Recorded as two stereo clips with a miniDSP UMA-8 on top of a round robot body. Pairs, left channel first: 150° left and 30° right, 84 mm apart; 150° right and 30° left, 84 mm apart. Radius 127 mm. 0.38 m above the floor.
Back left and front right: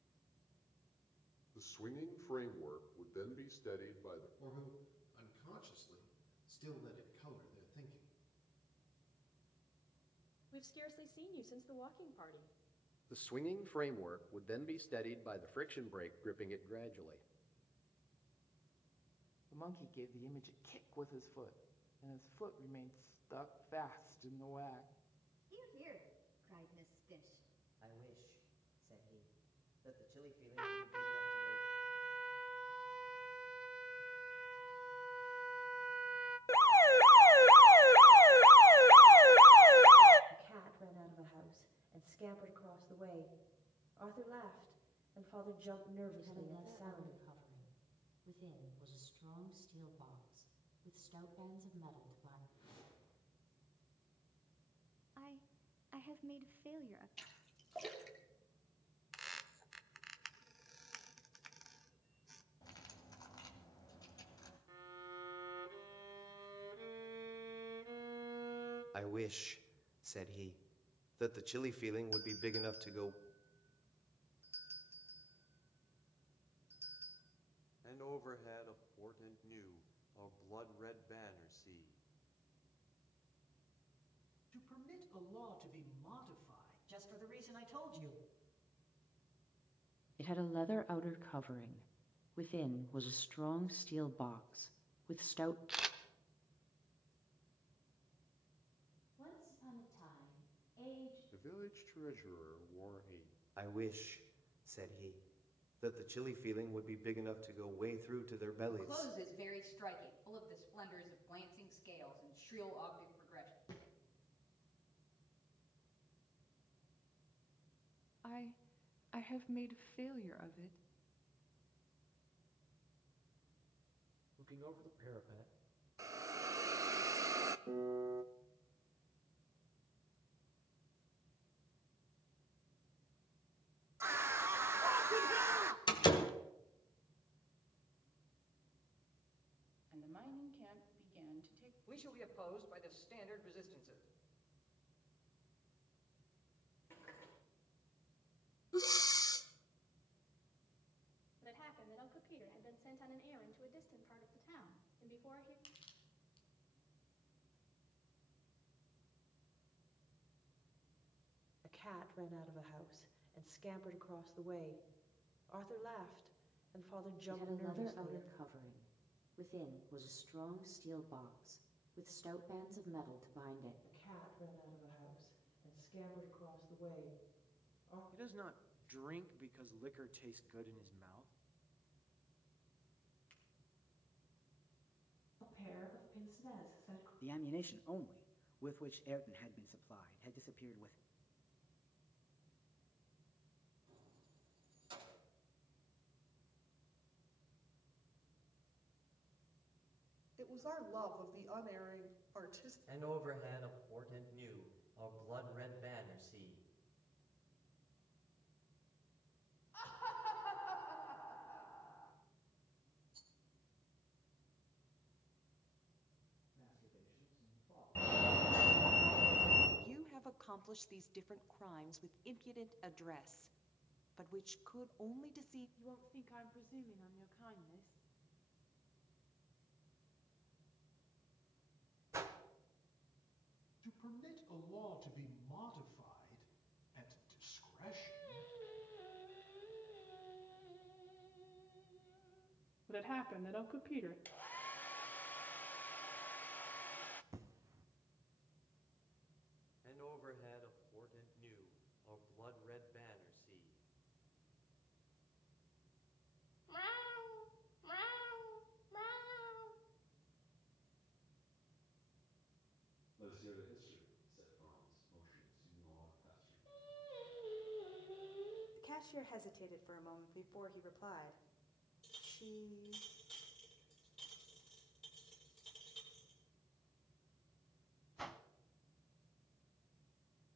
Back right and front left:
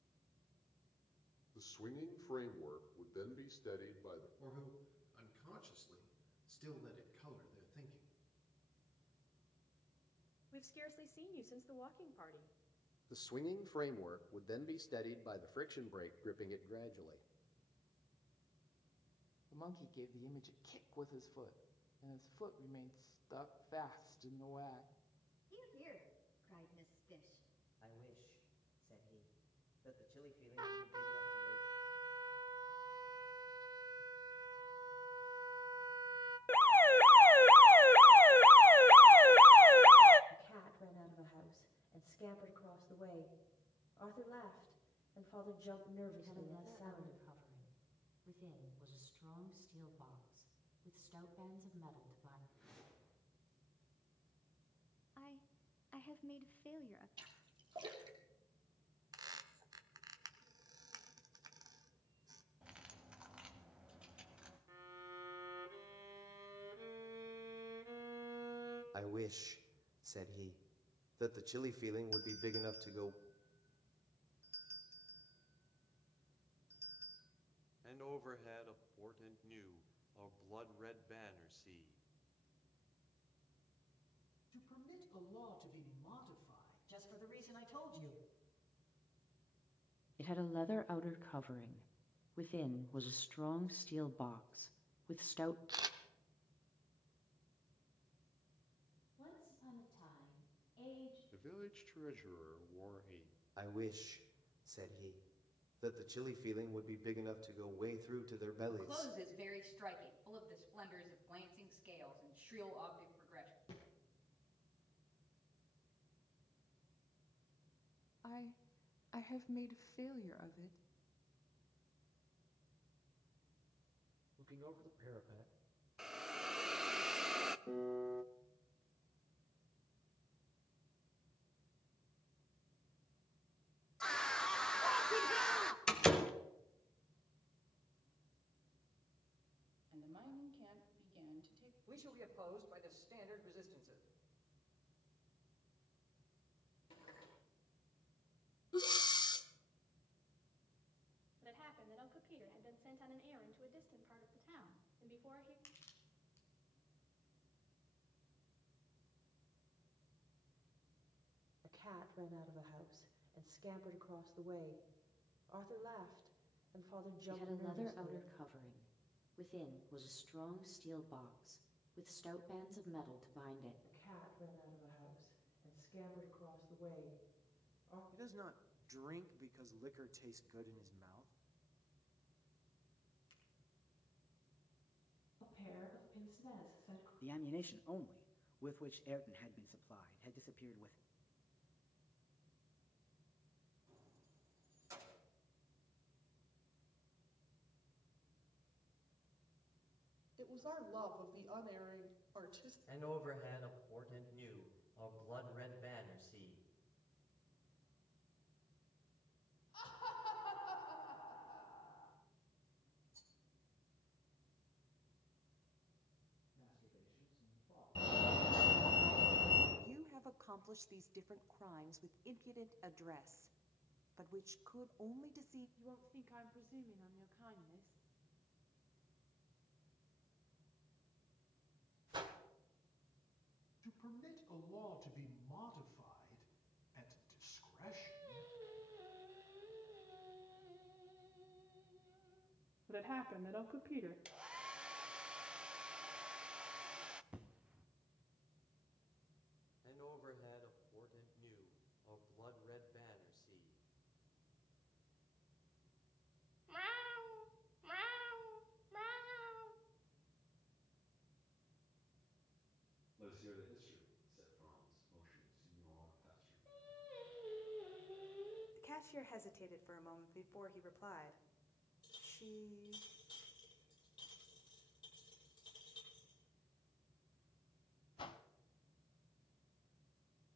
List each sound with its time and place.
1.6 s a man speaking: 170° right, 2 m
4.4 s a man speaking: 130° left, 5.5 m
10.5 s a woman speaking: 160° left, 1.4 m
13.1 s a man speaking: 140° right, 1.1 m
19.5 s a woman speaking: 160° right, 1.3 m
25.5 s a woman speaking: 95° right, 3.5 m
27.8 s a man speaking: 95° right, 2.5 m
30.6 s a trumpet: 50° left, 0.9 m
36.5 s an alarm: 165° left, 0.5 m
40.3 s a woman speaking: 105° right, 2.5 m
46.2 s a woman speaking: 40° right, 4 m
52.5 s a whoosh: 130° left, 5 m
55.2 s a woman speaking: 85° right, 1.0 m
57.2 s a splash: 65° left, 2.5 m
59.1 s a squeak: 60° left, 1.0 m
62.6 s cutlery clinking: 110° left, 1.6 m
64.7 s a violin: 5° right, 1.7 m
68.9 s a man speaking: 55° left, 1.2 m
72.1 s a doorbell: 5° left, 1.9 m
77.8 s a man speaking: 120° left, 1.2 m
84.5 s a man speaking: 130° right, 5 m
86.9 s a man speaking: 110° right, 4 m
90.2 s a woman speaking: 175° right, 0.9 m
95.7 s a camera shutter: 55° left, 1.1 m
99.2 s a woman speaking: 165° right, 5 m
101.3 s a man speaking: 135° left, 1.4 m
103.6 s a man speaking: 20° left, 1.9 m
108.7 s a woman speaking: 105° left, 5 m
113.7 s a thud: 170° right, 5.5 m
118.2 s a woman speaking: 150° right, 1.0 m
124.4 s a man speaking: 5° left, 1.5 m
126.0 s a hiss: 50° right, 0.7 m
127.7 s a piano: 65° right, 1.2 m
134.0 s a scream: 70° right, 1.5 m
135.9 s a door slam: 130° left, 1.8 m
139.9 s a woman speaking: 40° left, 2.5 m
141.9 s a man speaking: 75° left, 3 m
146.9 s a running tap: 150° right, 5.5 m
148.7 s breathing: 170° right, 0.8 m
151.4 s a woman speaking: 100° left, 3.5 m
155.7 s crushing: 150° left, 1.8 m
161.6 s a woman speaking: 55° left, 2.5 m
167.3 s a woman speaking: 60° right, 1.7 m
173.8 s a woman speaking: 155° left, 8.5 m
178.1 s a man speaking: 30° left, 1.2 m
183.3 s a finger snap: 135° right, 4.5 m
185.4 s a woman speaking: 160° right, 6 m
187.2 s a man speaking: straight behind, 0.9 m
193.9 s keys jangling: 20° right, 3 m
200.4 s a woman speaking: 20° left, 2.5 m
202.9 s a man speaking: 95° right, 3.5 m
209.7 s laughter: 145° right, 3 m
213.1 s a rattle: 30° right, 1.6 m
216.6 s a man speaking: 160° right, 7.5 m
217.9 s a fire alarm: 145° right, 6 m
219.8 s a woman speaking: 70° left, 1.1 m
225.8 s a woman speaking: 90° left, 1.3 m
232.1 s a whoosh: 20° left, 2.0 m
233.8 s a man speaking: 165° left, 4.5 m
237.8 s singing: 85° left, 1.8 m
242.9 s a woman speaking: 80° left, 1.3 m
244.2 s a hair dryer: 100° left, 0.7 m
247.3 s an explosion: 35° right, 1.3 m
249.8 s a man speaking: 145° right, 2 m
256.7 s a cat meowing: 110° left, 1.0 m
263.2 s a man speaking: 120° left, 8.5 m
266.6 s singing: 135° left, 5 m
268.8 s a woman speaking: 155° left, 1.6 m
272.0 s a clink: 125° right, 9 m
278.2 s a whoosh: 120° right, 0.6 m